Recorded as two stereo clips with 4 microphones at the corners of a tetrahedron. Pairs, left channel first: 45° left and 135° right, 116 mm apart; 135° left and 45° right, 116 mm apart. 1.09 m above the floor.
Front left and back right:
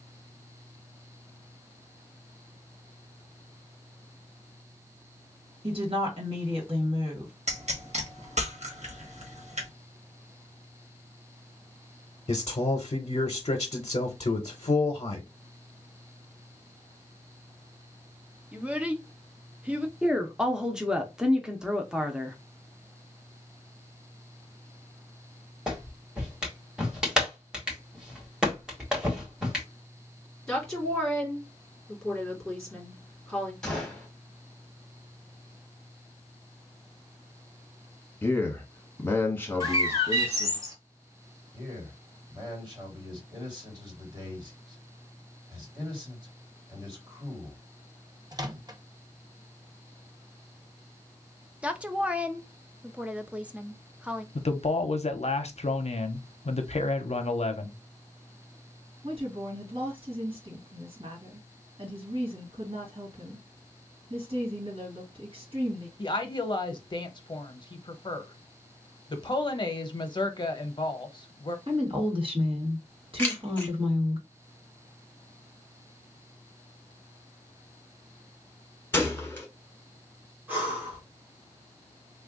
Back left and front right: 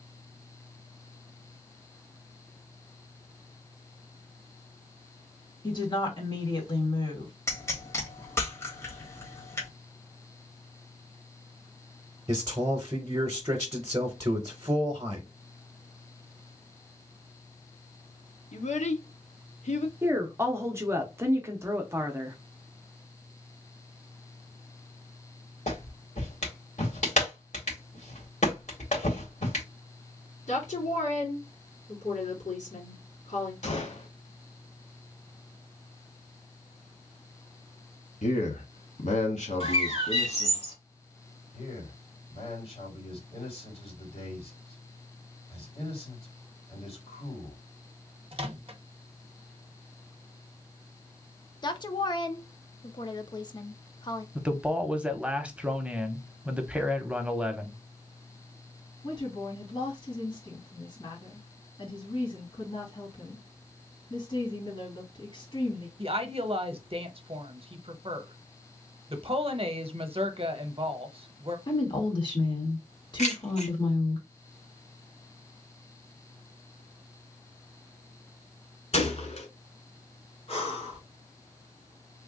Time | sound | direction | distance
5.6 | a woman speaking | 175° right | 1.8 m
7.5 | a pop | 160° right | 1.4 m
12.3 | a man speaking | 15° left | 0.7 m
18.5 | a child speaking | 150° left | 0.8 m
20.0 | a woman speaking | 60° right | 0.7 m
25.7 | a clap | 140° left | 1.8 m
30.5 | a woman speaking | 130° left | 2 m
33.6 | a gunshot | 130° left | 1.4 m
38.2 | a man speaking | 120° left | 1.3 m
39.6 | a bird | 165° left | 2 m
41.5 | a man speaking | 170° left | 2.5 m
48.3 | a microwave | 80° right | 0.6 m
51.6 | a woman speaking | 150° left | 0.5 m
54.4 | a man speaking | 35° left | 0.7 m
59.0 | a woman speaking | straight behind | 2.0 m
66.0 | a woman speaking | 5° right | 0.7 m
71.7 | a woman speaking | straight behind | 1.5 m
73.2 | keys jangling | 120° left | 1.4 m
78.9 | a gunshot | 115° left | 1.4 m
80.5 | breathing | 150° left | 1.5 m